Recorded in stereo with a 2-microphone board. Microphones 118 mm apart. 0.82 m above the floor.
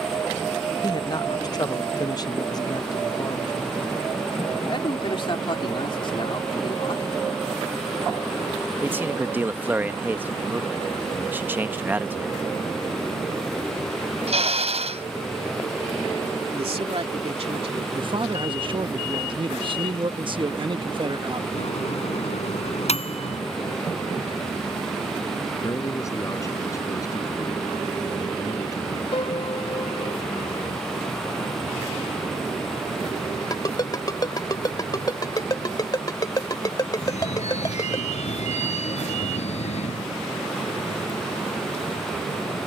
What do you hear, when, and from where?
0.8 s a man speaking: 35° left (ahead or behind)
4.7 s a man speaking: 45° left (ahead or behind)
8.8 s a man speaking: 15° right (ahead or behind)
14.3 s a drill: 60° right (ahead or behind)
16.5 s a man speaking: 55° right (ahead or behind)
17.9 s a man speaking: 45° right (ahead or behind)
21.6 s a microwave: 65° left (ahead or behind)
25.6 s a man speaking: 25° left (ahead or behind)
29.1 s a piano: 55° left (ahead or behind)
33.5 s a ringtone: 35° left (ahead or behind)
37.0 s a phone ringing: 65° left (ahead or behind)